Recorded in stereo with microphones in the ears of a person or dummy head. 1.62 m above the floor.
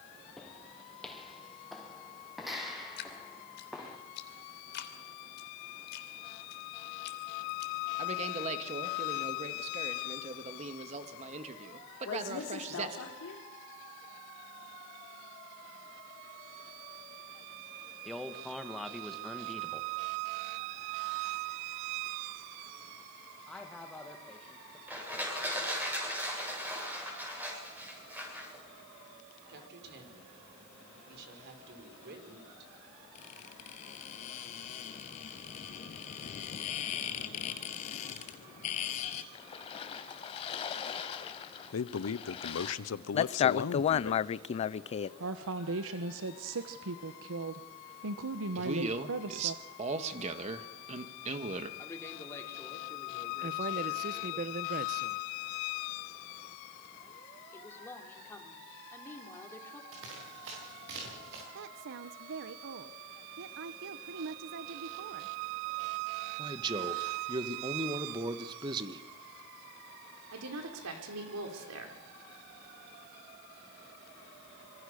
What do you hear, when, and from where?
0.4 s footsteps: 10° left (ahead or behind), 2.5 m; by 4.0 s centre (ahead or behind), 7 m
3.0 s dripping: 60° left (ahead or behind), 3 m
8.0 s a man speaking: 35° right (ahead or behind), 1.8 m
12.1 s a woman speaking: 85° left, 4 m
18.1 s a man speaking: centre (ahead or behind), 1.7 m
23.5 s a man speaking: 5° left (ahead or behind), 2.5 m
24.9 s crushing: 5° right (ahead or behind), 8 m
29.5 s a woman speaking: 55° right (ahead or behind), 5.5 m
33.1 s a squeak: 45° left (ahead or behind), 2.5 m
39.3 s a splash: 35° left (ahead or behind), 2.5 m
41.7 s a man speaking: 80° left, 0.9 m
43.1 s a man speaking: 35° left (ahead or behind), 0.6 m
45.2 s a woman speaking: 75° right (ahead or behind), 1.3 m
48.5 s a man speaking: 35° right (ahead or behind), 1.7 m
51.8 s a man speaking: 20° left (ahead or behind), 5.5 m
53.4 s a man speaking: 45° right (ahead or behind), 1.2 m
57.5 s a woman speaking: 20° left (ahead or behind), 4 m
59.9 s running footsteps: 70° right (ahead or behind), 9.5 m; by 61.4 s 60° right (ahead or behind), 9.5 m
61.5 s a woman speaking: 55° right (ahead or behind), 0.9 m
66.4 s a man speaking: 25° right (ahead or behind), 1.8 m
70.3 s a woman speaking: 75° right (ahead or behind), 4.5 m